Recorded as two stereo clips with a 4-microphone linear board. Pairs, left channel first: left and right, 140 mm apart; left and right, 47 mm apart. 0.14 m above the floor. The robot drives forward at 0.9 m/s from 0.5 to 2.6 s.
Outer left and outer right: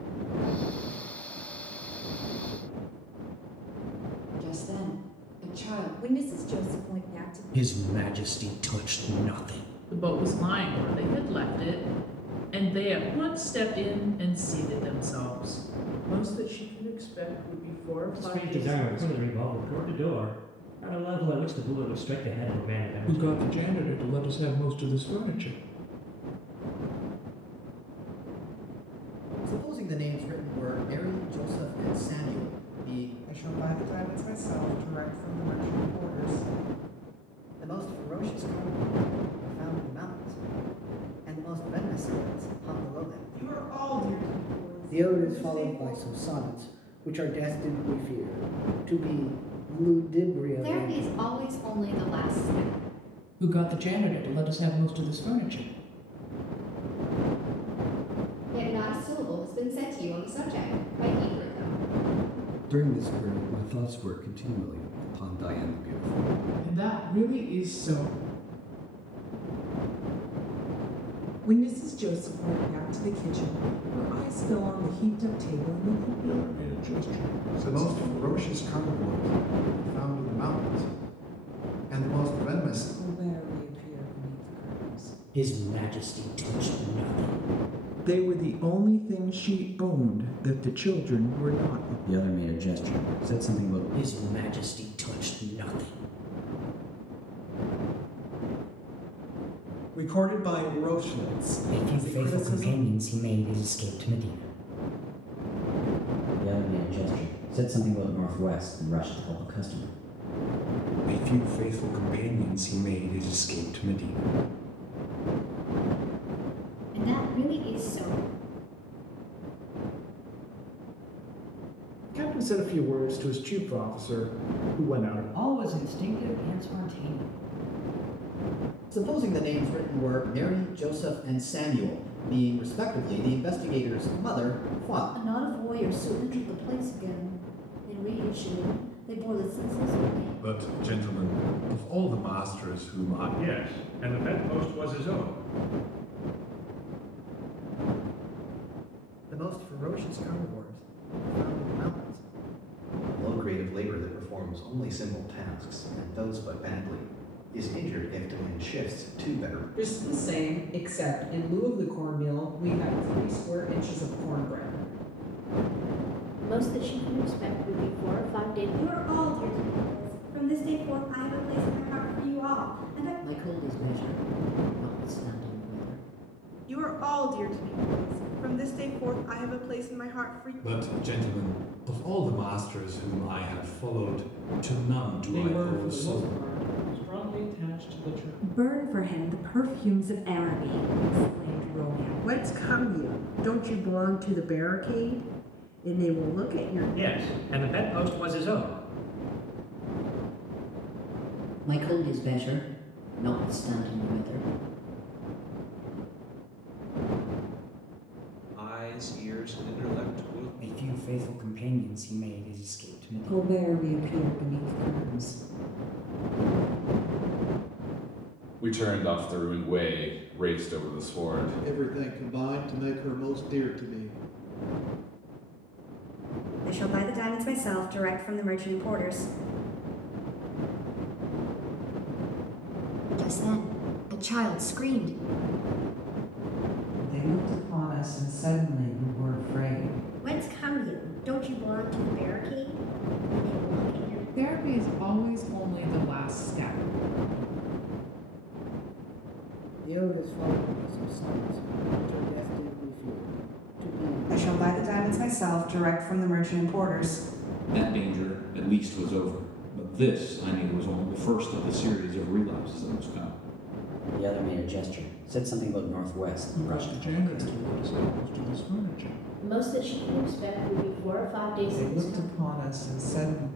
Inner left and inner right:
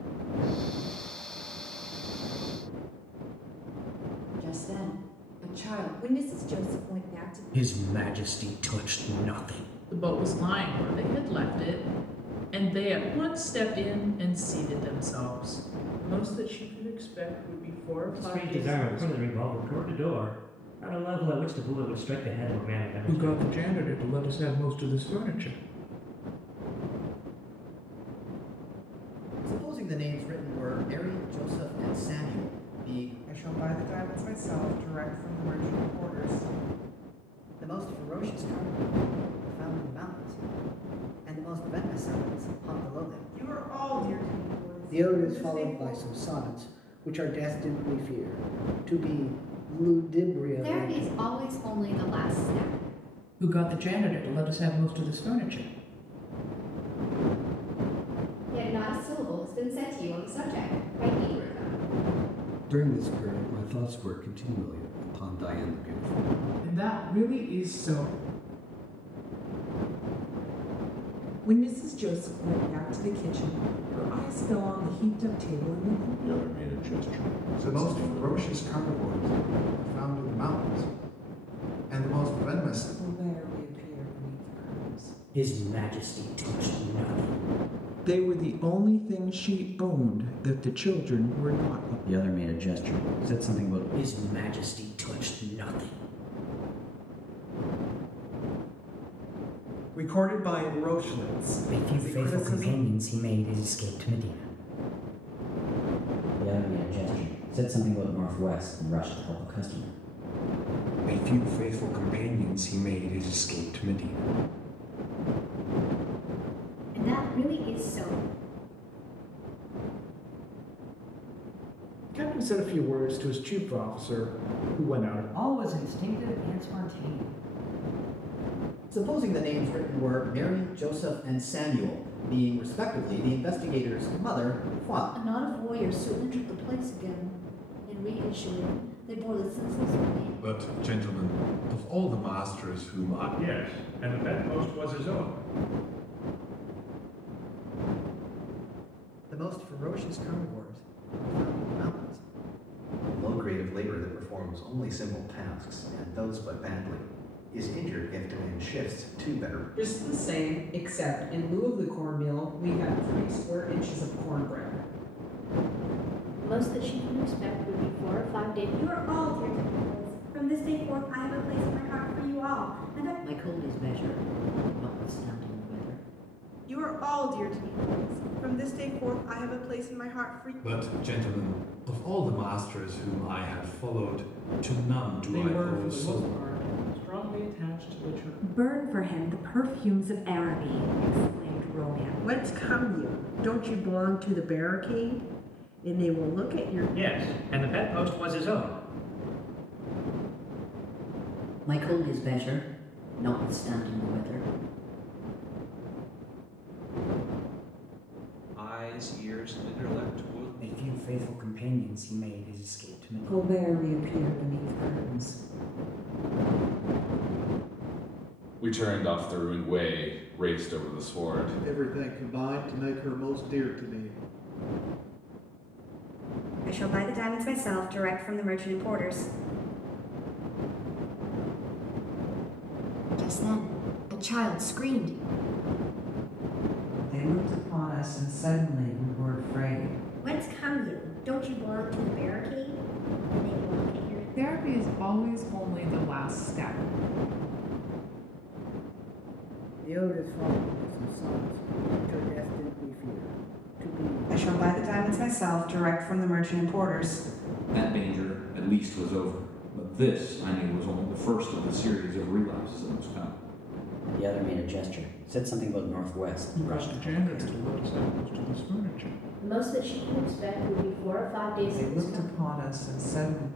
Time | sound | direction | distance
4.4 | a woman speaking | 55° right (ahead or behind) | 3 m
6.0 | a woman speaking | centre (ahead or behind) | 3 m
7.5 | a man speaking | 35° right (ahead or behind) | 1.3 m
9.9 | a woman speaking | 10° right (ahead or behind) | 2 m
16.0 | a woman speaking | 20° left (ahead or behind) | 2 m
18.1 | a man speaking | 55° right (ahead or behind) | 2 m
23.1 | a woman speaking | 40° left (ahead or behind) | 1.9 m
29.5 | a man speaking | 35° right (ahead or behind) | 1.9 m
33.3 | a woman speaking | 40° left (ahead or behind) | 1.9 m
37.6 | a man speaking | 10° right (ahead or behind) | 3 m
43.4 | a woman speaking | 20° left (ahead or behind) | 2.5 m
44.9 | a man speaking | 15° right (ahead or behind) | 1.9 m
50.6 | a woman speaking | 5° right (ahead or behind) | 3.5 m
53.4 | a woman speaking | 55° right (ahead or behind) | 2 m
58.5 | a woman speaking | 45° right (ahead or behind) | 3 m
62.7 | a man speaking | 30° right (ahead or behind) | 1.7 m
66.6 | a woman speaking | 40° right (ahead or behind) | 1.9 m
71.5 | a woman speaking | 30° right (ahead or behind) | 1.2 m
76.2 | a man speaking | 25° left (ahead or behind) | 1.7 m
77.7 | a man speaking | 10° left (ahead or behind) | 3 m
82.9 | a woman speaking | 40° right (ahead or behind) | 3.5 m
85.3 | a man speaking | 60° right (ahead or behind) | 3 m
88.1 | a woman speaking | 20° right (ahead or behind) | 1.1 m
92.1 | a man speaking | 25° left (ahead or behind) | 1.2 m
94.0 | a man speaking | 35° right (ahead or behind) | 2 m
100.0 | a man speaking | 35° left (ahead or behind) | 1.5 m
101.7 | a man speaking | 50° right (ahead or behind) | 1.7 m
106.4 | a man speaking | 60° right (ahead or behind) | 2.5 m
111.1 | a man speaking | 15° left (ahead or behind) | 2.0 m
116.9 | a woman speaking | 40° left (ahead or behind) | 1.7 m
122.1 | a man speaking | 25° right (ahead or behind) | 1.5 m
125.3 | a man speaking | 70° right (ahead or behind) | 3.5 m
128.9 | a man speaking | 25° left (ahead or behind) | 1.4 m
135.1 | a woman speaking | 15° right (ahead or behind) | 4 m
140.4 | a man speaking | 15° left (ahead or behind) | 1.8 m
143.4 | a man speaking | centre (ahead or behind) | 1.7 m
149.3 | a man speaking | 15° right (ahead or behind) | 1.3 m
153.1 | a man speaking | 50° right (ahead or behind) | 4 m
159.8 | a woman speaking | 10° left (ahead or behind) | 2.5 m
166.4 | a woman speaking | centre (ahead or behind) | 3 m
168.8 | a woman speaking | 40° right (ahead or behind) | 1.9 m
173.2 | a man speaking | 25° left (ahead or behind) | 1.5 m
176.7 | a woman speaking | 5° right (ahead or behind) | 1.4 m
180.6 | a man speaking | 20° left (ahead or behind) | 2.5 m
185.3 | a man speaking | 45° right (ahead or behind) | 2.5 m
188.4 | a woman speaking | 40° right (ahead or behind) | 1.4 m
192.2 | a woman speaking | 20° left (ahead or behind) | 1.2 m
196.9 | a man speaking | 20° left (ahead or behind) | 1.8 m
201.7 | a man speaking | 60° right (ahead or behind) | 3 m
208.6 | a man speaking | 30° right (ahead or behind) | 2 m
210.6 | a man speaking | 65° right (ahead or behind) | 2.5 m
213.3 | a woman speaking | 55° right (ahead or behind) | 3 m
218.6 | a man speaking | 15° right (ahead or behind) | 3 m
221.6 | a man speaking | 50° right (ahead or behind) | 2.5 m
226.7 | a woman speaking | 20° left (ahead or behind) | 2.5 m
233.2 | a woman speaking | 20° right (ahead or behind) | 1.1 m
237.0 | a woman speaking | 15° right (ahead or behind) | 3.5 m
240.2 | a woman speaking | centre (ahead or behind) | 1.5 m
244.4 | a woman speaking | 45° right (ahead or behind) | 1.9 m
249.8 | a man speaking | 40° left (ahead or behind) | 1.3 m
254.3 | a woman speaking | 20° right (ahead or behind) | 3 m
257.7 | a man speaking | 65° right (ahead or behind) | 2.5 m
264.2 | a man speaking | 30° right (ahead or behind) | 2.5 m
266.6 | a woman speaking | 35° left (ahead or behind) | 1.2 m
269.4 | a woman speaking | 55° right (ahead or behind) | 2.5 m
271.6 | a woman speaking | 50° right (ahead or behind) | 2.5 m